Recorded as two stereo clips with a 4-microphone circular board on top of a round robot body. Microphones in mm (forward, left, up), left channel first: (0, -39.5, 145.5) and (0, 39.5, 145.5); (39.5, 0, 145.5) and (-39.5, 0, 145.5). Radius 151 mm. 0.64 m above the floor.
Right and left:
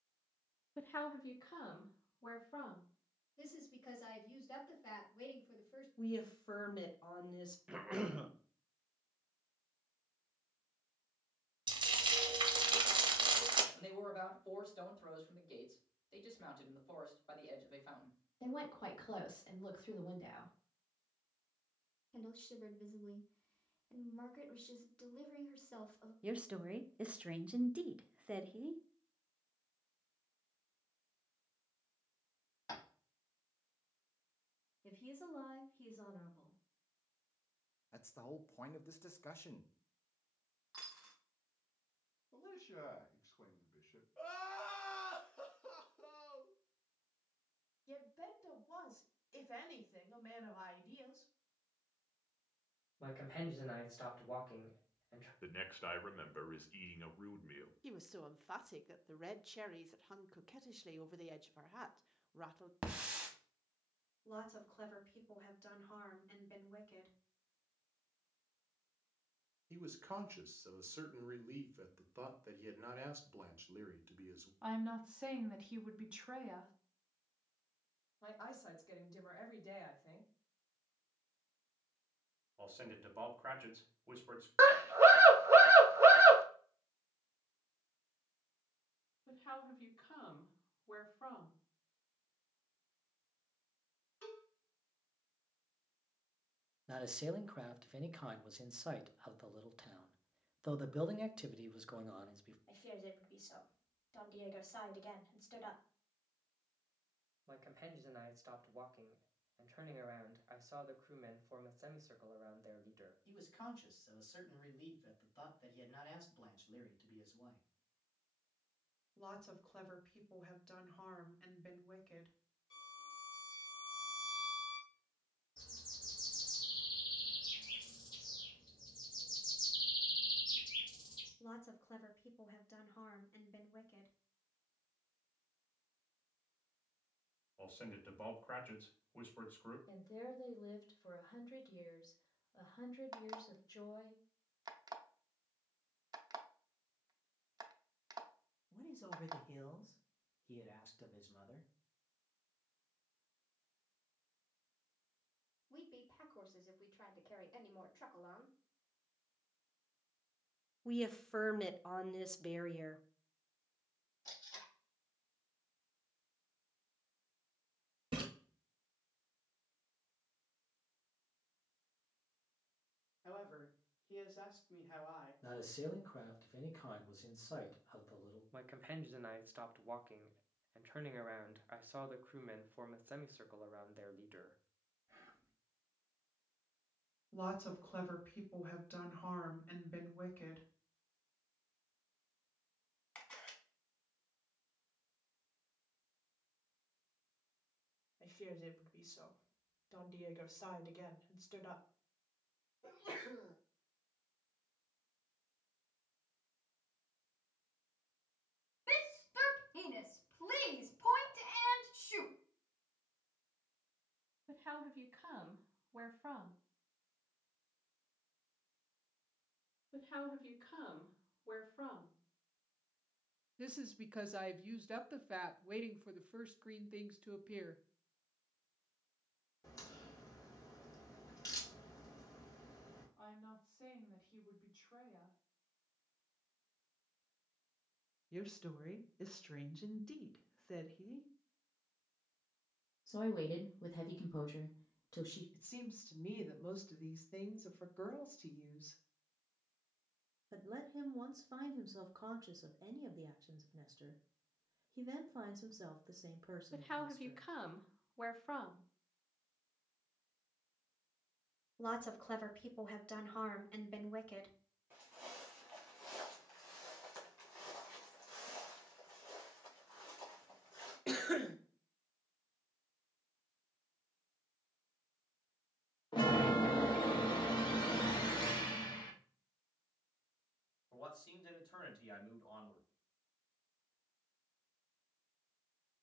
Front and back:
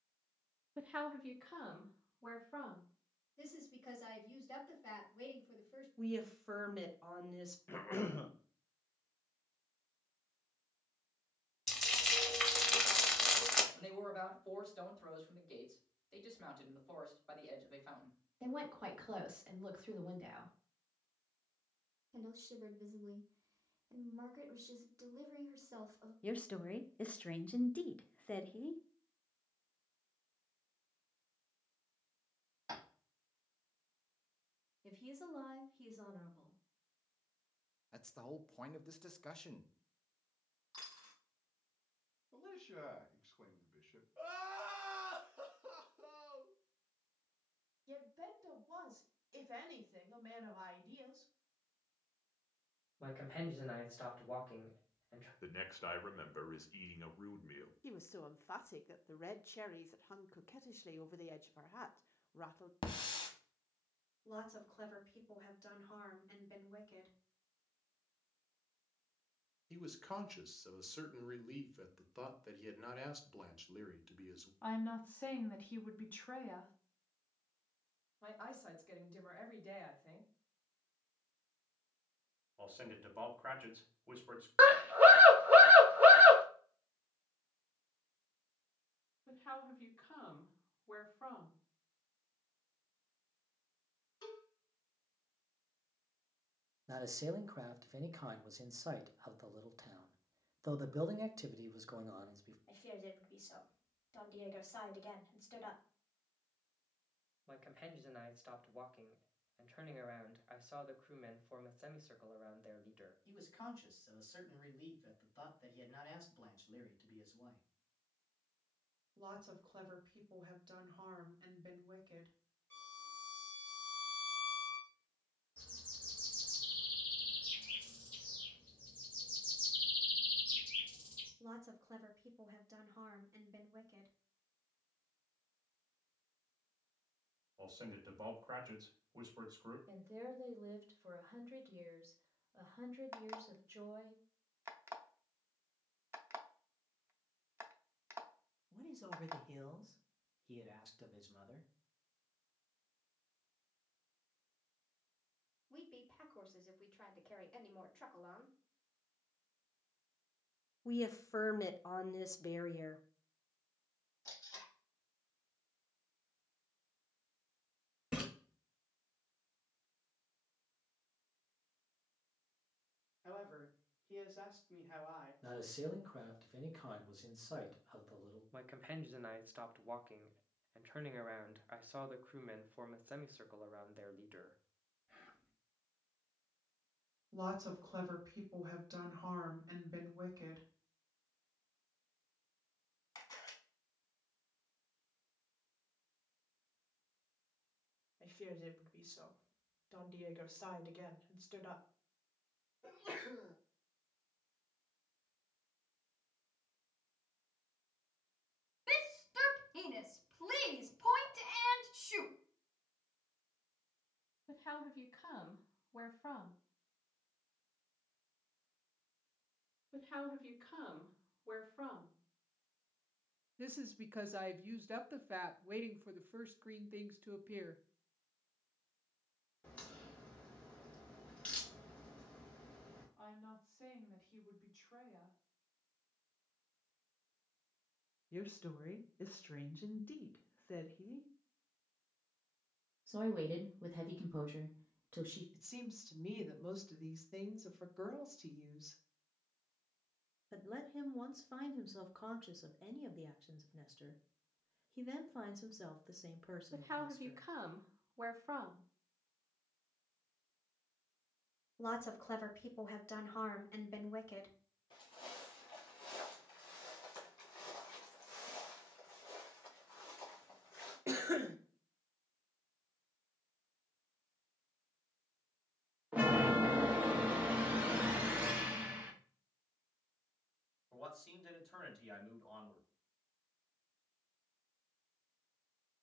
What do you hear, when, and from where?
0.8 s a woman speaking: 145° right, 0.5 m; by 2.9 s 80° right, 1.7 m
3.4 s a woman speaking: 55° right, 2.5 m
6.0 s a woman speaking: 95° right, 1.1 m
7.7 s a cough: 25° left, 0.7 m
11.7 s frying: 85° left, 0.7 m
13.7 s a man speaking: 75° right, 2.5 m
18.4 s a woman speaking: 105° right, 1.6 m
22.1 s a woman speaking: 160° right, 1.4 m
26.2 s a woman speaking: 40° left, 0.6 m
32.7 s tapping: 135° right, 0.8 m
34.8 s a woman speaking: 100° right, 1.2 m
37.9 s a man speaking: 75° right, 0.6 m
40.7 s a dropped coin: 170° left, 0.7 m
42.3 s a man speaking: 80° right, 1.1 m
44.2 s crying: 145° right, 1.0 m
47.9 s a woman speaking: 140° right, 1.4 m
53.0 s a man speaking: 60° right, 1.6 m
55.4 s a man speaking: 30° right, 0.8 m
57.8 s a woman speaking: 10° left, 0.6 m
62.8 s a hiss: 10° left, 0.6 m
64.2 s a woman speaking: 40° right, 2 m
69.7 s a man speaking: 95° left, 0.8 m
74.6 s a woman speaking: 35° left, 1.1 m
78.2 s a woman speaking: 75° right, 1.6 m
82.6 s a man speaking: 125° left, 1.2 m
84.6 s a scream: 125° left, 1.0 m
89.3 s a woman speaking: 70° right, 1.7 m
94.2 s a cowbell: 35° right, 1.8 m
96.9 s a man speaking: 165° left, 0.6 m
102.7 s a woman speaking: 50° right, 2.0 m
107.5 s a man speaking: 105° left, 1.0 m
113.2 s a man speaking: 50° right, 2.5 m
119.2 s a woman speaking: 170° right, 1.1 m
122.7 s a violin: 65° right, 1.5 m
125.6 s a bird: 70° right, 1.9 m
131.4 s a woman speaking: 140° right, 0.9 m
137.6 s a man speaking: 155° right, 1.4 m
139.9 s a woman speaking: 125° right, 1.3 m
143.1 s an alarm clock: 120° left, 0.5 m
148.7 s a man speaking: 95° right, 0.9 m
155.7 s a woman speaking: 80° right, 1.8 m
160.8 s a woman speaking: 10° right, 0.6 m
164.2 s tape being pulled: 45° right, 1.9 m
168.1 s a splash: 95° left, 0.7 m
173.2 s a man speaking: 60° right, 2.5 m
175.4 s a man speaking: 95° right, 1.1 m
178.5 s a man speaking: 130° left, 0.6 m
185.1 s whispering: 110° left, 1.3 m
187.3 s a woman speaking: 155° right, 1.5 m
193.2 s a camera shutter: 25° right, 1.4 m
198.2 s a woman speaking: 70° right, 1.5 m
202.8 s a sneeze: 80° right, 1.7 m
208.9 s a shout: 95° right, 1.2 m
214.5 s a woman speaking: 30° left, 0.8 m
219.9 s a woman speaking: 85° right, 2.5 m
223.6 s a woman speaking: 150° left, 0.6 m
229.6 s a crack: 70° right, 1.6 m
233.2 s a woman speaking: 80° right, 2.5 m
238.3 s a woman speaking: 15° right, 0.7 m
243.1 s a woman speaking: 120° right, 0.8 m
245.5 s a woman speaking: 105° right, 1.1 m
250.5 s a woman speaking: 95° left, 0.6 m
256.7 s a woman speaking: 175° right, 0.8 m
261.8 s a woman speaking: 25° right, 1.2 m
264.9 s footsteps: 20° left, 0.8 m; by 271.0 s 50° right, 3.5 m
271.1 s a cough: 175° right, 0.9 m
276.1 s a chime: 110° right, 0.8 m
280.9 s a man speaking: 85° right, 2 m